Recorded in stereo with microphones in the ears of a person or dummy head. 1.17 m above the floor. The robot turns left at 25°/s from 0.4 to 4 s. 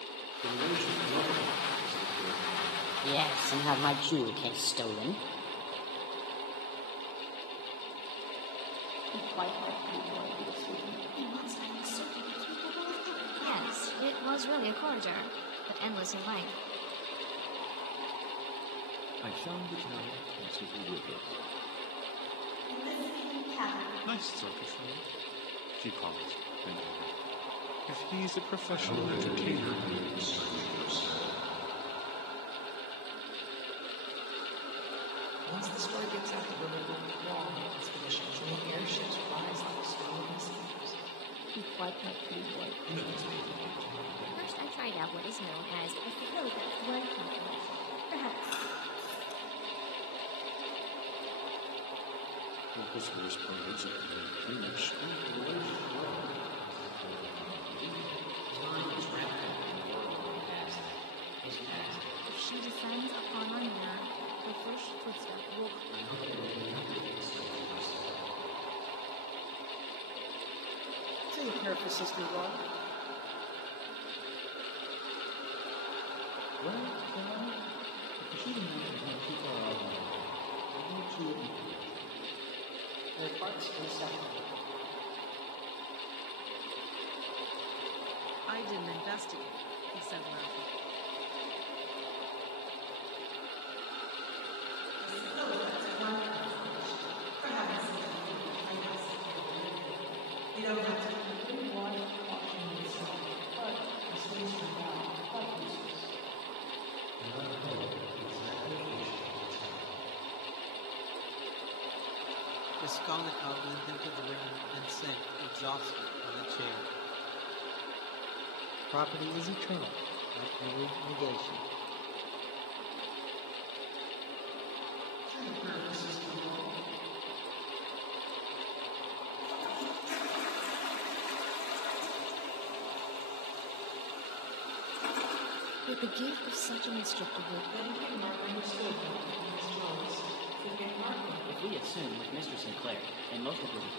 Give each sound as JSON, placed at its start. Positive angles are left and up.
{"t": 0.4, "sound": "a man speaking", "azimuth_deg": -120, "distance_m": 3.5}
{"t": 3.0, "sound": "a woman speaking", "side_deg": 5, "distance_m": 0.9}
{"t": 9.1, "sound": "a woman speaking", "side_deg": 25, "distance_m": 2.5}
{"t": 11.2, "sound": "a woman speaking", "side_deg": 80, "distance_m": 3.5}
{"t": 13.4, "sound": "a woman speaking", "side_deg": -80, "distance_m": 0.7}
{"t": 19.2, "sound": "a man speaking", "side_deg": -5, "distance_m": 0.9}
{"t": 22.7, "sound": "a woman speaking", "side_deg": 25, "distance_m": 9.0}
{"t": 24.1, "sound": "a man speaking", "side_deg": 60, "distance_m": 0.7}
{"t": 28.7, "sound": "a man speaking", "side_deg": -65, "distance_m": 7.5}
{"t": 35.5, "sound": "a woman speaking", "side_deg": -35, "distance_m": 4.0}
{"t": 41.5, "sound": "a woman speaking", "side_deg": 15, "distance_m": 0.7}
{"t": 42.9, "sound": "a man speaking", "side_deg": -50, "distance_m": 4.0}
{"t": 44.4, "sound": "a woman speaking", "side_deg": 50, "distance_m": 0.6}
{"t": 46.0, "sound": "a woman speaking", "side_deg": 45, "distance_m": 2.0}
{"t": 48.4, "sound": "chewing", "side_deg": 70, "distance_m": 5.5}
{"t": 52.8, "sound": "a man speaking", "side_deg": 85, "distance_m": 1.5}
{"t": 55.3, "sound": "a man speaking", "side_deg": 70, "distance_m": 3.5}
{"t": 58.5, "sound": "a man speaking", "side_deg": -60, "distance_m": 7.0}
{"t": 62.3, "sound": "a woman speaking", "side_deg": -70, "distance_m": 1.1}
{"t": 65.9, "sound": "a man speaking", "side_deg": -80, "distance_m": 8.0}
{"t": 71.3, "sound": "a man speaking", "side_deg": -15, "distance_m": 2.0}
{"t": 76.6, "sound": "a man speaking", "side_deg": 50, "distance_m": 2.0}
{"t": 83.2, "sound": "a man speaking", "side_deg": -20, "distance_m": 3.0}
{"t": 88.5, "sound": "a woman speaking", "side_deg": -40, "distance_m": 0.5}
{"t": 95.0, "sound": "a woman speaking", "side_deg": -50, "distance_m": 8.5}
{"t": 101.3, "sound": "a woman speaking", "side_deg": -15, "distance_m": 6.5}
{"t": 107.2, "sound": "a man speaking", "side_deg": -45, "distance_m": 7.0}
{"t": 112.8, "sound": "a man speaking", "side_deg": 20, "distance_m": 0.9}
{"t": 118.9, "sound": "a man speaking", "side_deg": 60, "distance_m": 0.7}
{"t": 125.3, "sound": "a man speaking", "side_deg": -65, "distance_m": 8.0}
{"t": 129.4, "sound": "a toilet flushing", "side_deg": 50, "distance_m": 1.9}
{"t": 135.9, "sound": "a woman speaking", "side_deg": -35, "distance_m": 0.7}
{"t": 137.7, "sound": "a woman speaking", "side_deg": -35, "distance_m": 4.0}
{"t": 141.5, "sound": "a man speaking", "side_deg": -5, "distance_m": 1.5}